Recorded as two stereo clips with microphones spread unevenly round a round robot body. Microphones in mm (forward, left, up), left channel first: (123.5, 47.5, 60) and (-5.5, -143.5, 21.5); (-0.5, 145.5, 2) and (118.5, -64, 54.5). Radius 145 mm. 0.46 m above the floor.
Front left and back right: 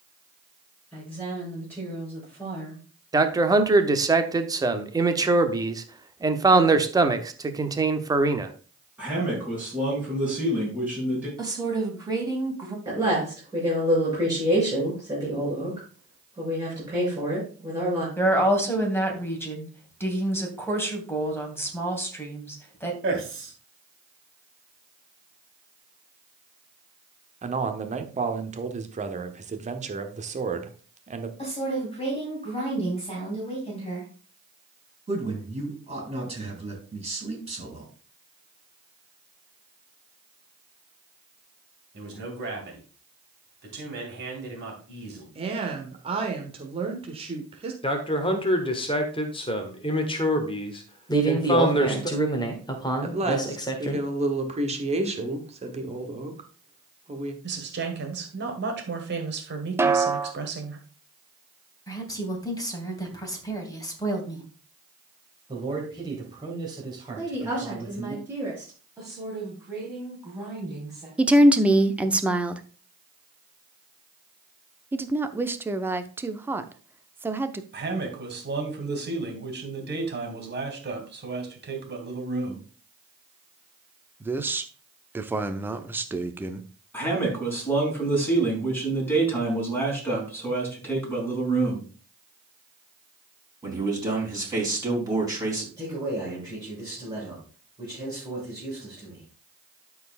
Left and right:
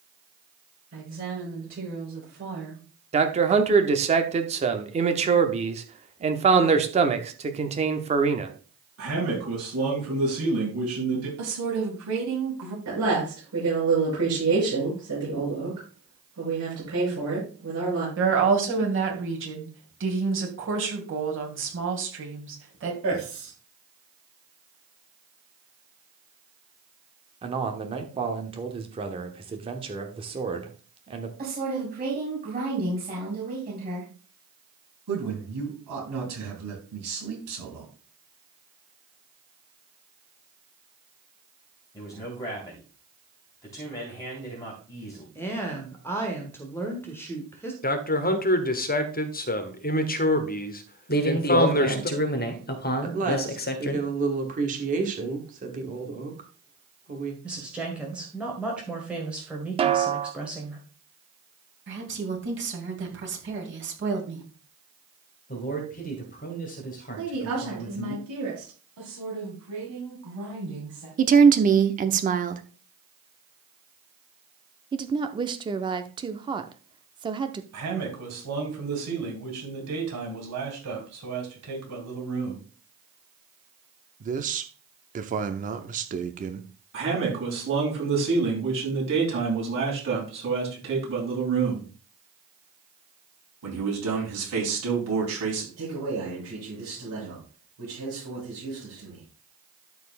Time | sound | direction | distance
0.9 | a woman speaking | 25° right | 7.5 m
3.1 | a man speaking | 115° right | 0.9 m
9.0 | a man speaking | 40° right | 5.5 m
11.4 | a woman speaking | 55° right | 4 m
12.8 | a woman speaking | 50° right | 6.5 m
18.2 | a woman speaking | 25° right | 3 m
23.0 | a man speaking | 95° right | 2.5 m
27.4 | a man speaking | 130° right | 1.1 m
31.4 | a woman speaking | 10° right | 4 m
35.1 | a man speaking | 65° right | 5 m
41.9 | a man speaking | 165° right | 3 m
45.4 | a woman speaking | 175° right | 1.3 m
47.8 | a man speaking | 125° left | 1.1 m
51.1 | a man speaking | 135° left | 1.5 m
53.0 | a woman speaking | 115° right | 1.6 m
57.4 | a woman speaking | 150° right | 1.9 m
59.8 | a snare drum | 120° right | 0.7 m
61.9 | a woman speaking | 20° right | 3 m
65.5 | a man speaking | 170° left | 2 m
67.2 | a woman speaking | 45° right | 6 m
69.0 | a woman speaking | 50° right | 3.5 m
71.2 | a woman speaking | 75° right | 0.8 m
74.9 | a woman speaking | 130° right | 0.7 m
77.7 | a man speaking | 90° right | 3 m
84.2 | a man speaking | 90° right | 0.7 m
86.9 | a man speaking | 25° right | 5 m
93.6 | a man speaking | 55° right | 4.5 m
95.8 | a man speaking | 50° right | 6 m